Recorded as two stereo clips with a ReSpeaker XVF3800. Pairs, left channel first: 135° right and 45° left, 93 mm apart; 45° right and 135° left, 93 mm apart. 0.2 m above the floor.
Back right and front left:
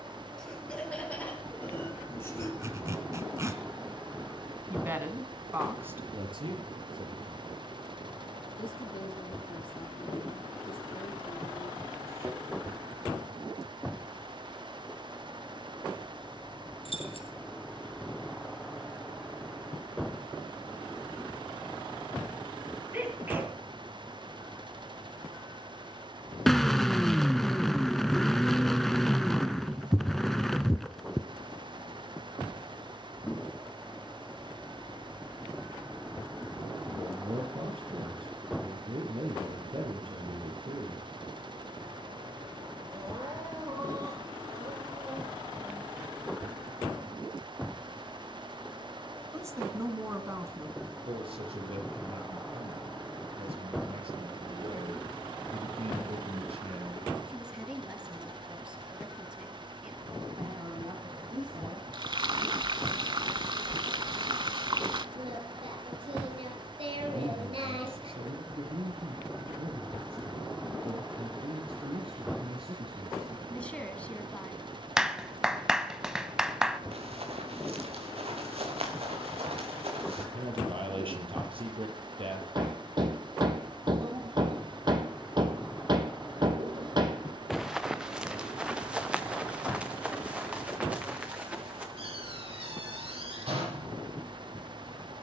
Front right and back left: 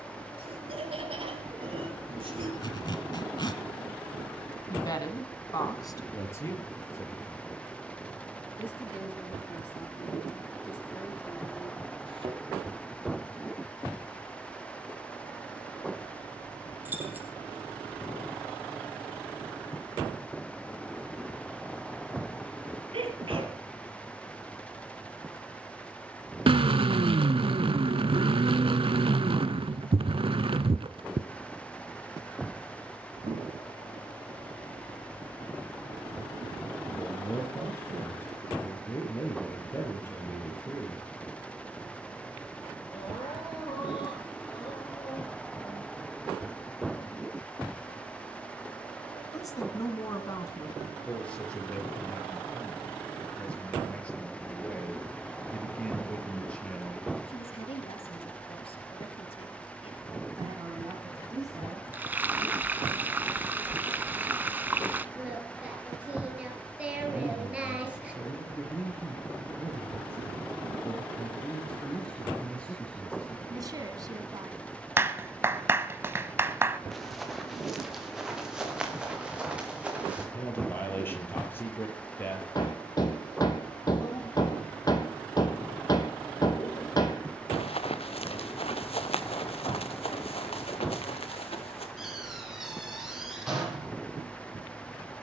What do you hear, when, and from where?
0.4 s laughter: 140° left, 3.5 m; by 2.5 s 160° left, 5.5 m
2.6 s a zipper: 10° right, 1.3 m
4.7 s a woman speaking: 15° right, 2.0 m
6.1 s a man speaking: 15° left, 4.5 m
8.6 s a woman speaking: 110° right, 3.5 m
12.1 s a thud: 105° left, 2.5 m
16.9 s keys jangling: 155° right, 4 m
22.9 s a sneeze: 110° left, 5 m
26.5 s a drill: 135° left, 0.9 m
33.3 s knocking: 150° left, 7.5 m
36.9 s a man speaking: 20° left, 5 m
42.9 s crying: 5° right, 7 m
49.3 s a woman speaking: 5° right, 2.5 m
50.8 s a man speaking: 35° left, 4.5 m
57.3 s a woman speaking: 35° right, 3.5 m
60.4 s a woman speaking: 75° left, 8.5 m
61.9 s frying: 70° left, 0.7 m
65.2 s singing: 60° left, 4.5 m
67.1 s a man speaking: 35° left, 4 m
73.5 s a woman speaking: 155° left, 2.0 m
75.0 s a clap: 120° left, 1.2 m
76.9 s running footsteps: 45° left, 4 m; by 80.2 s 60° left, 6 m
80.3 s a man speaking: 25° left, 5.5 m
82.5 s hammering: 5° left, 2 m
87.5 s running footsteps: 45° right, 0.8 m; by 91.9 s 30° right, 4 m
92.0 s a door slam: 50° left, 6.5 m